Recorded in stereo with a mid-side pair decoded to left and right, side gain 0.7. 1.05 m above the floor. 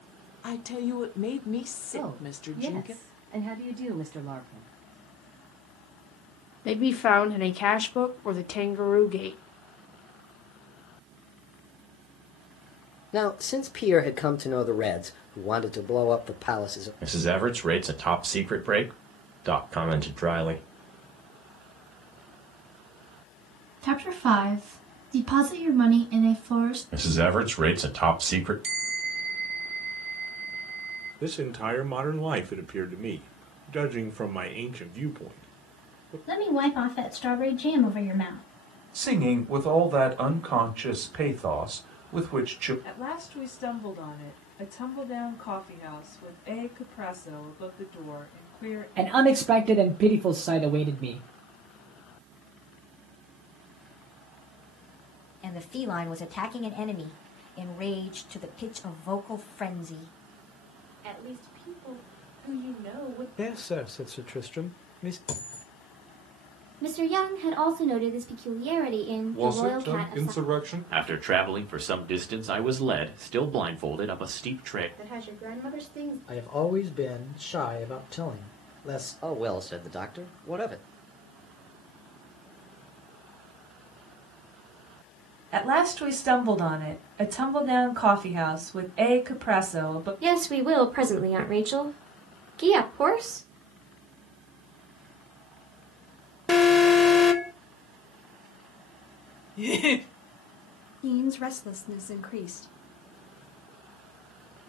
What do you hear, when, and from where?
0.4 s a woman speaking: 50° left, 0.6 m
1.9 s a woman speaking: 55° right, 0.6 m
6.7 s a man speaking: 50° left, 0.6 m
13.1 s a man speaking: 45° left, 0.6 m
17.0 s a man speaking: 40° right, 0.8 m
23.8 s a woman speaking: 50° right, 1.4 m
26.9 s a man speaking: 45° right, 1.0 m
28.6 s a bell: 50° right, 1.0 m
31.2 s a man speaking: 35° right, 0.7 m
36.3 s a woman speaking: 65° left, 1.2 m
39.0 s a man speaking: 50° right, 1.0 m
42.8 s a woman speaking: 70° left, 1.4 m
49.0 s a man speaking: 40° right, 0.5 m
55.4 s a woman speaking: 30° left, 0.8 m
61.0 s a woman speaking: 65° right, 1.2 m
63.4 s a man speaking: 25° left, 0.6 m
65.3 s a dropped coin: 65° left, 0.9 m
66.8 s a woman speaking: 65° right, 0.9 m
69.3 s a man speaking: 55° right, 0.9 m
70.9 s a man speaking: 55° right, 0.7 m
75.0 s a woman speaking: 60° right, 1.0 m
76.3 s a man speaking: 40° left, 0.6 m
79.2 s a man speaking: 5° right, 0.5 m
85.5 s a woman speaking: 45° right, 1.1 m
90.2 s a woman speaking: 50° right, 0.8 m
96.5 s an alarm: 5° left, 0.6 m
99.6 s a giggle: 30° left, 0.7 m
101.0 s a woman speaking: 70° left, 0.6 m